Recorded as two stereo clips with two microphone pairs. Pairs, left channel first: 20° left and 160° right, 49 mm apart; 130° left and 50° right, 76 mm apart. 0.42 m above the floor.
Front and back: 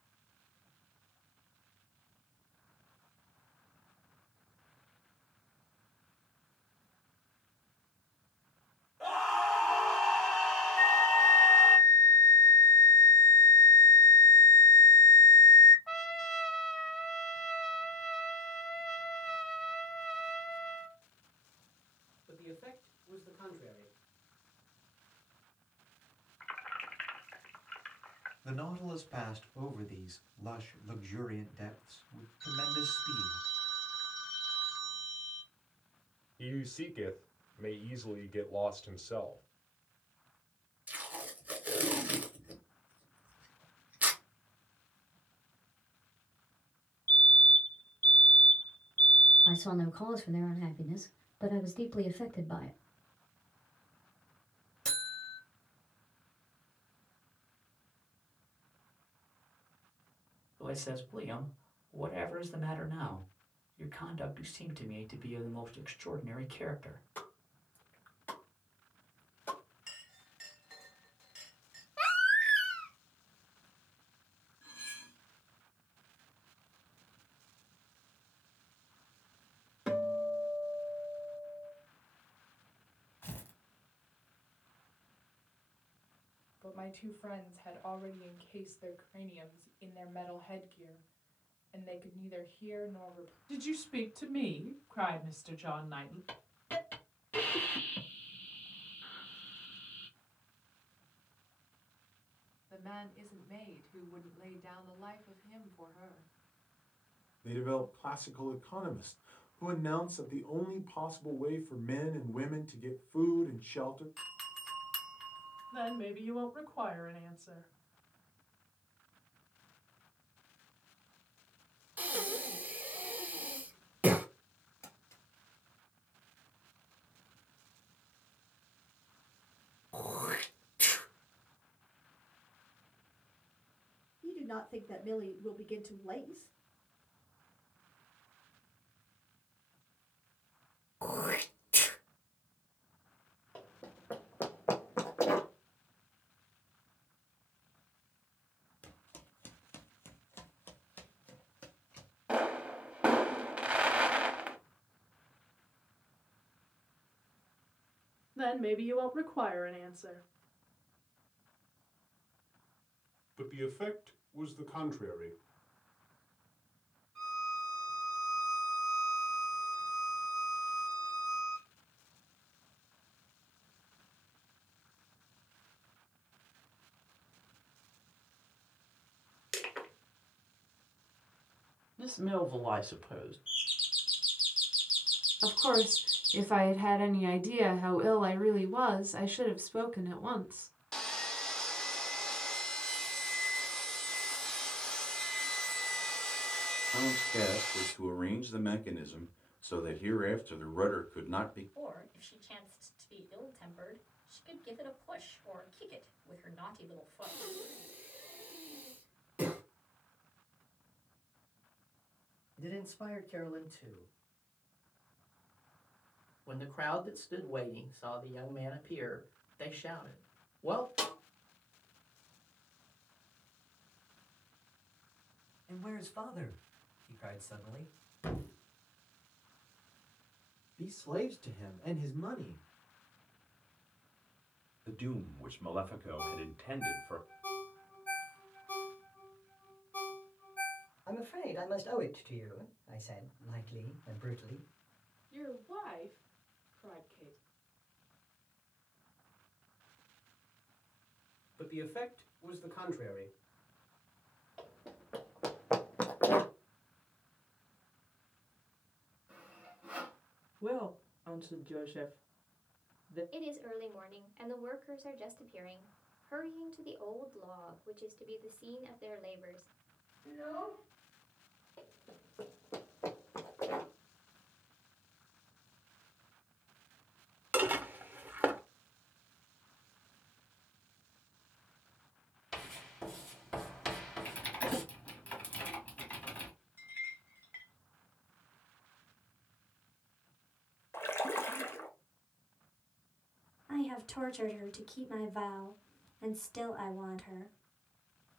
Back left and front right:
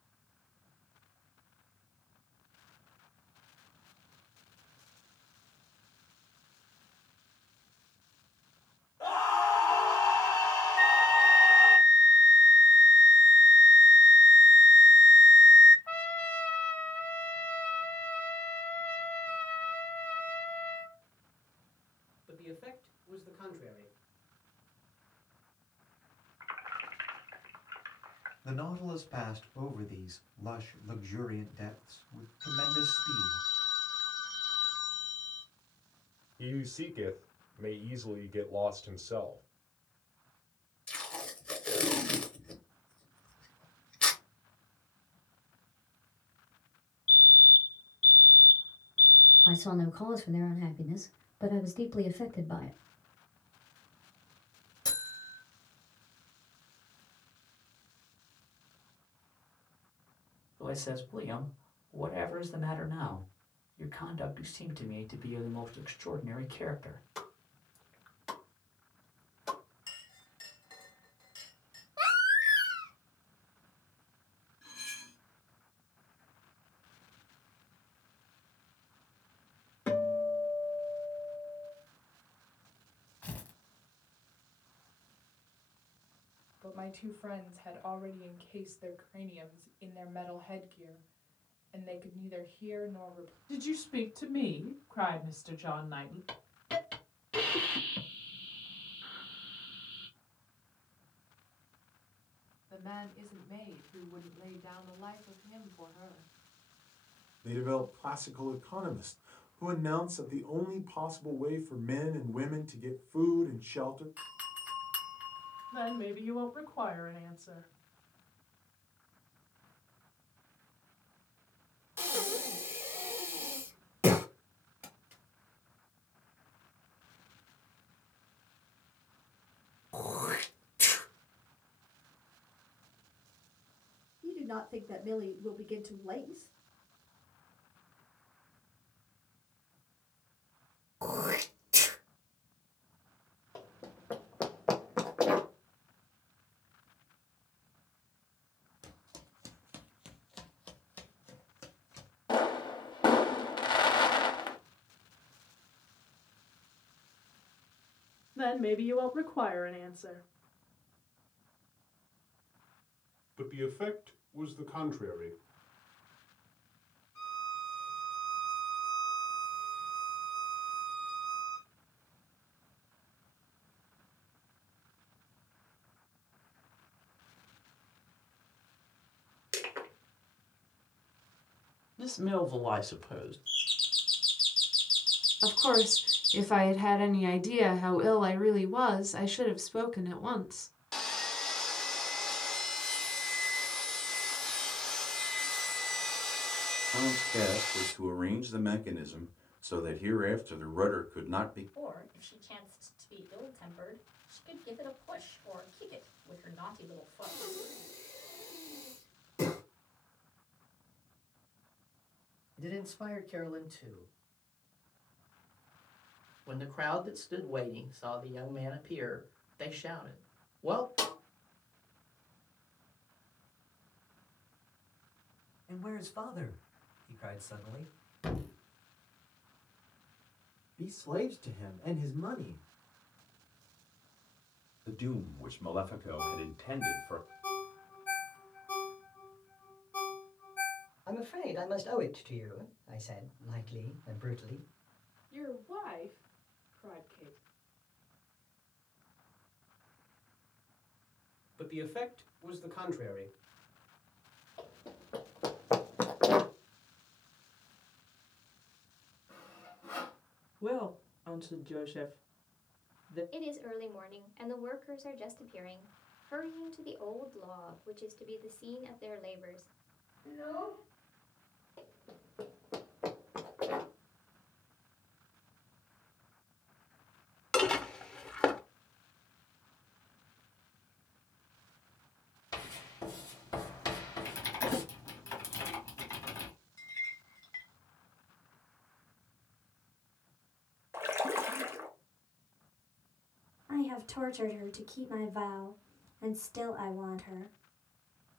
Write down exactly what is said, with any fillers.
But the effect was the contrary. The Nautilus passed over these lush, luxuriant depths with tremendous speed. He who seeketh may easily get lost himself. I saw no cause for their unhappiness, but I was deeply affected by it. Boy says, William, whatever is the matter now? Your conduct do seem to me to be of the most extraordinary character. But my two friends had already encased their craniums in their metal headgear, and they could neither hear nor reply. Did you speak to me? Cried Mister John Knighton. The man isn't made who wouldn't lay down the life of him for her. They developed classical economists who announced that the only possible way for men and women to get food and shelter. Then maybe you won't require an answer. You do not think that Millie will begin to lace? Then maybe you won't require an answer. But the effect was the contrary. Miss Melville, I suppose. Of course. If I had had any idea how ill I really was, I should have spoken at once. Alan's task was to arrange the mechanism so that hereafter the rudder could not be... Or, if she chanced to be ill-tempered, she could give it a push or kick it with her naughty little foot. It inspired Carolyn, too. When the crowd that stood waiting saw the young man appear, they shouted, "Well!" "And where's father?" he cried suddenly. "Be slaves to him and his money." The doom which Malefico had intended for... "I'm afraid I must owe it to you," I said, lightly and brutally. "Your wife?" cried Kate. But the effect was the contrary. "Well," answered Joseph, the it is early morning, and the workers are just appearing, hurrying to the old log, which is to be the scene of their labors. Hello? I have tortured her to keep my vow, and still I want her.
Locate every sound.
9.0 s a scream: 110° left, 2.5 m
10.8 s a flute: 35° left, 0.5 m
15.9 s a trumpet: 100° left, 0.6 m
22.3 s a man speaking: 30° left, 1.7 m
26.4 s keys jangling: 50° right, 0.7 m
28.4 s a man speaking: 105° left, 2.5 m
32.4 s a phone ringing: 115° left, 1.5 m
36.4 s a man speaking: 45° right, 1.1 m
40.9 s tape being pulled: 170° right, 0.9 m
47.1 s a fire alarm: 50° left, 2 m
49.5 s a woman speaking: 80° left, 2 m
54.9 s a buzzer: 100° left, 2 m
60.6 s a man speaking: 110° left, 2 m
67.2 s a pop: 35° left, 1.5 m
69.9 s a clink: 120° left, 1.9 m
72.0 s a baby crying: 55° right, 0.8 m
74.6 s cutlery clinking: 35° left, 1.6 m
79.9 s a guitar: 140° left, 1.2 m
83.2 s tearing paper: 60° left, 0.7 m
86.6 s a woman speaking: 5° left, 1.5 m
93.5 s a woman speaking: 110° left, 2.5 m
96.3 s a hiss: 55° left, 1.4 m
102.7 s a woman speaking: 95° left, 2.5 m
107.4 s a man speaking: 15° right, 0.9 m
114.2 s a doorbell: 70° right, 1.4 m
115.7 s a woman speaking: 105° left, 2.5 m
122.0 s breathing: 110° right, 0.6 m
124.8 s crumpling: 15° left, 1.6 m
129.9 s throat clearing: 70° left, 0.6 m
134.2 s a woman speaking: 15° right, 0.9 m
141.0 s throat clearing: 15° right, 0.5 m
143.6 s running footsteps: 85° left, 1.1 m; by 145.5 s 20° left, 1.1 m
148.8 s footsteps: 40° right, 0.9 m; by 152.1 s 80° left, 1.7 m
152.3 s a pop: 135° left, 0.6 m
158.4 s a woman speaking: 150° left, 0.7 m
163.4 s a man speaking: 80° right, 1.2 m
167.2 s a violin: 100° left, 2.5 m
179.5 s crushing: 75° right, 1.4 m
182.0 s a woman speaking: 155° right, 1.0 m
183.5 s a doorbell: straight behind, 1.3 m
185.4 s a woman speaking: 150° right, 0.9 m
190.9 s sawing: 65° left, 0.6 m
196.9 s a man speaking: 10° right, 0.9 m
201.8 s a woman speaking: 100° left, 2.5 m
207.2 s breathing: 155° left, 1.2 m
212.6 s a man speaking: 45° left, 1.6 m
216.5 s a man speaking: 25° left, 1.7 m
221.0 s a snare drum: 125° left, 1.8 m
225.7 s a man speaking: 90° left, 2.5 m
228.2 s a thud: 45° left, 0.9 m
230.8 s a man speaking: 90° left, 1.9 m
234.9 s a man speaking: 145° left, 1.5 m
236.2 s a ringtone: 70° left, 1.0 m
241.1 s a man speaking: 55° left, 1.9 m
245.3 s a woman speaking: 45° right, 1.4 m
251.6 s a man speaking: 45° left, 1.8 m
254.6 s running footsteps: 115° left, 2 m; by 256.5 s 15° left, 0.6 m
259.3 s sawing: 155° left, 1.6 m
260.6 s a woman speaking: 135° right, 0.9 m
263.3 s a woman speaking: 175° right, 0.9 m
270.2 s a child speaking: 100° left, 0.8 m
271.8 s running footsteps: 70° left, 1.0 m; by 273.9 s 20° left, 1.8 m
277.5 s dishes clattering: 160° right, 0.5 m
282.5 s writing: 100° left, 2.0 m
284.2 s typing on a keyboard: 75° left, 1.2 m
286.8 s a clink: 160° left, 1.2 m
290.9 s a splash: straight ahead, 0.6 m
293.7 s a woman speaking: 65° right, 1.1 m